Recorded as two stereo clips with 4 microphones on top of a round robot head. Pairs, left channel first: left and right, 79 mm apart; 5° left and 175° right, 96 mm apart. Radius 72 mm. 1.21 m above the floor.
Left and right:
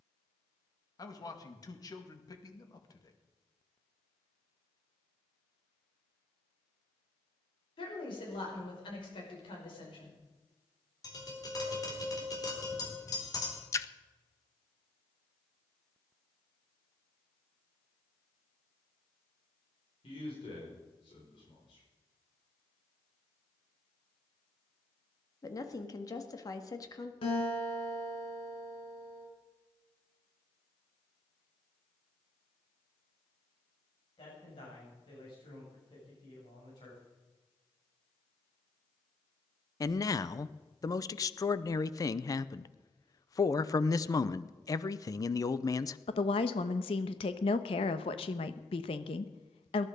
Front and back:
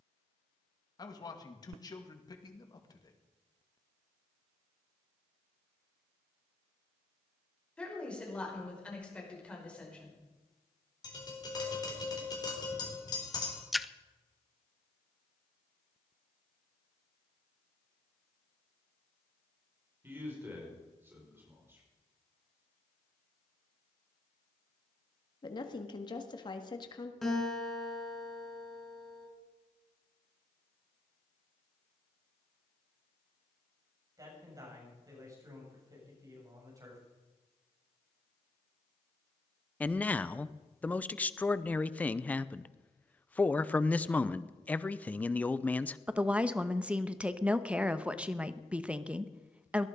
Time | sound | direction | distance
1.0 | a man speaking | 50° left | 2 m
7.8 | a woman speaking | 80° left | 5.5 m
11.0 | tapping | 50° left | 4.5 m
13.7 | a splash | 95° left | 0.7 m
20.0 | a man speaking | 120° left | 5.5 m
25.4 | a woman speaking | 45° left | 1.8 m
27.2 | a guitar | 90° left | 5 m
34.2 | a man speaking | 130° left | 7.5 m
39.8 | a man speaking | 75° left | 0.7 m
46.1 | a woman speaking | 105° left | 0.9 m